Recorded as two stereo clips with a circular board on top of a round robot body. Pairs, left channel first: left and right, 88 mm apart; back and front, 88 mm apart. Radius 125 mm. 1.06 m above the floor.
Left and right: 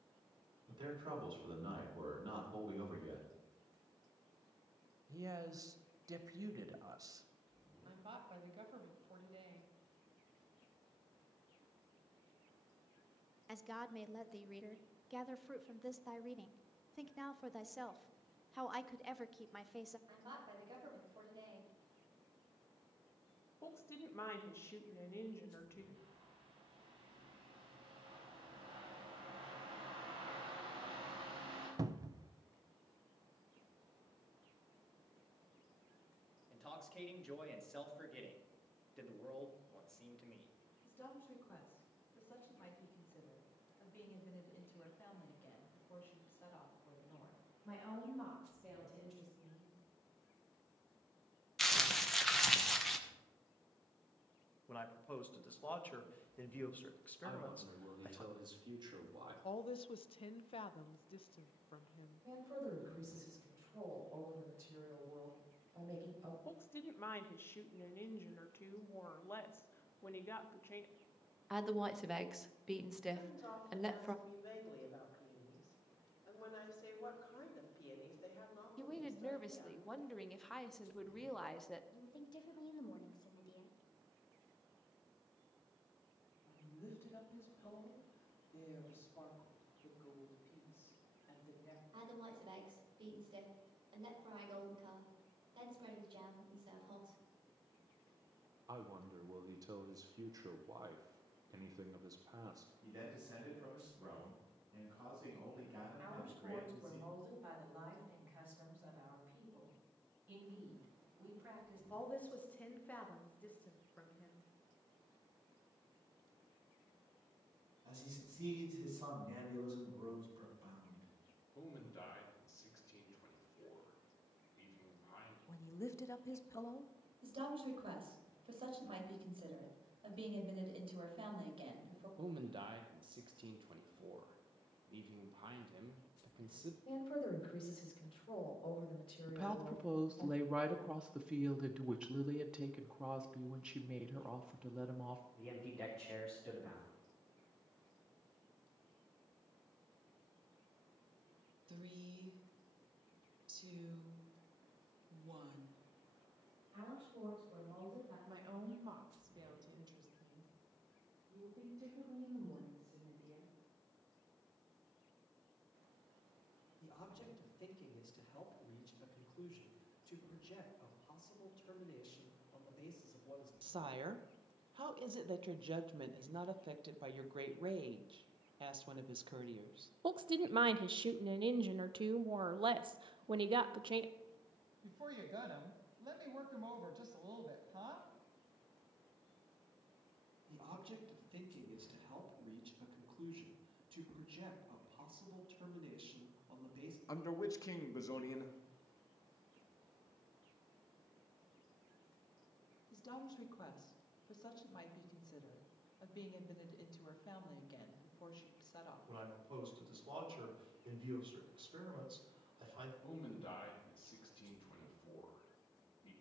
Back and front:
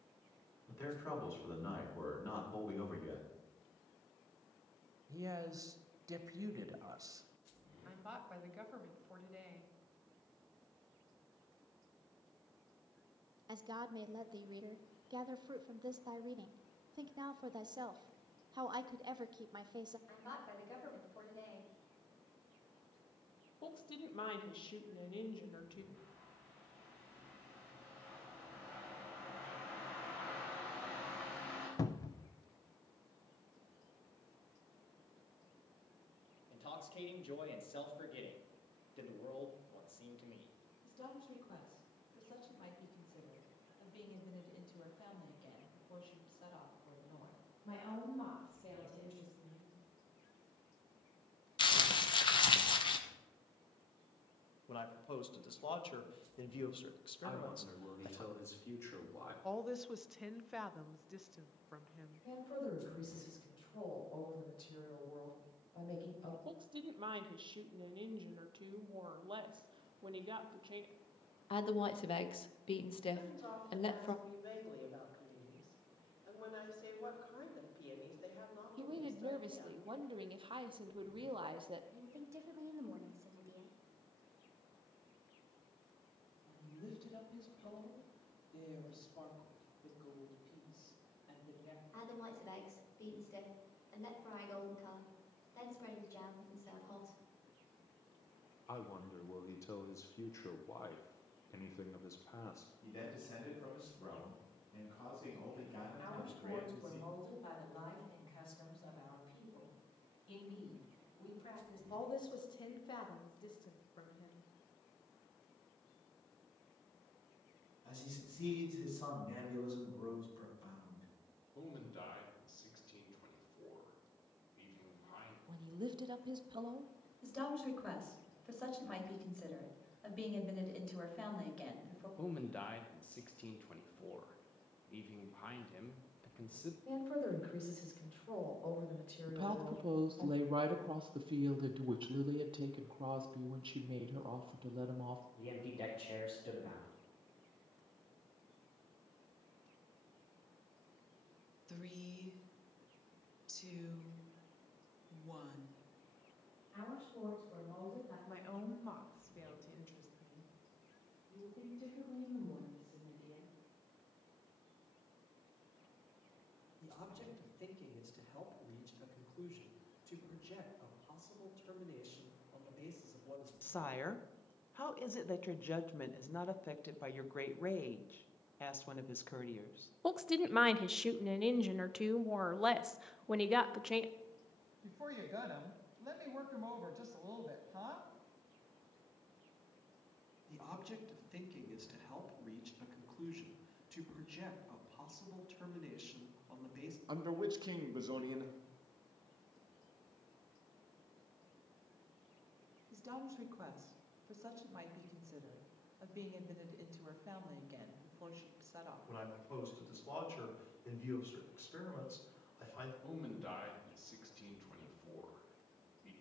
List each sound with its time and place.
0.7 s a man speaking: 120° right, 4.5 m
5.1 s a man speaking: 45° right, 1.2 m
7.8 s a woman speaking: 85° right, 1.9 m
13.5 s a woman speaking: straight ahead, 0.8 m
20.1 s a woman speaking: 130° right, 3.5 m
23.6 s a woman speaking: 150° left, 1.3 m
25.9 s a bird: 110° right, 5 m
31.8 s a cupboard door: 135° right, 0.5 m
36.5 s a man speaking: 175° left, 1.9 m
40.8 s a woman speaking: 155° left, 3 m
47.6 s a woman speaking: 175° right, 4 m
51.6 s crumpling: 175° left, 1.2 m
54.7 s a man speaking: 160° left, 1.1 m
57.2 s a man speaking: 120° right, 2.5 m
59.4 s a woman speaking: 85° left, 0.5 m
62.2 s a woman speaking: 150° right, 5 m
66.5 s a woman speaking: 25° left, 0.9 m
71.5 s a woman speaking: 175° right, 0.9 m
73.2 s a woman speaking: 140° left, 3.5 m
78.8 s a woman speaking: 5° left, 0.8 m
81.9 s a woman speaking: 55° left, 1.6 m
86.5 s a woman speaking: 150° left, 2.5 m
91.9 s a woman speaking: 125° right, 3.5 m
98.7 s a man speaking: 130° right, 0.8 m
102.8 s a man speaking: 135° right, 5.5 m
106.0 s a woman speaking: 160° right, 5.5 m
111.9 s a woman speaking: 160° left, 1.3 m
117.8 s a man speaking: 140° right, 6.5 m
121.5 s a man speaking: 140° left, 4 m
125.5 s a woman speaking: 35° left, 0.8 m
127.2 s a woman speaking: 100° right, 3 m
132.2 s a man speaking: 105° right, 0.8 m
136.8 s a woman speaking: 115° left, 3 m
139.3 s a woman speaking: 10° right, 0.8 m
145.4 s a man speaking: 175° left, 3 m
151.7 s a woman speaking: 95° right, 1.3 m
156.7 s a woman speaking: 110° right, 5.5 m
158.3 s a woman speaking: 120° right, 1.5 m
161.3 s a woman speaking: 140° right, 2.5 m
166.8 s a man speaking: 125° left, 3.5 m
173.6 s a woman speaking: 110° right, 0.7 m
180.0 s a woman speaking: 85° right, 0.5 m
184.8 s a woman speaking: 60° right, 1.4 m
190.5 s a man speaking: 85° right, 2.5 m
197.1 s a man speaking: 40° left, 1.0 m
202.9 s a woman speaking: 55° left, 1.5 m
209.1 s a man speaking: 115° right, 3.5 m
213.0 s a man speaking: 110° left, 2 m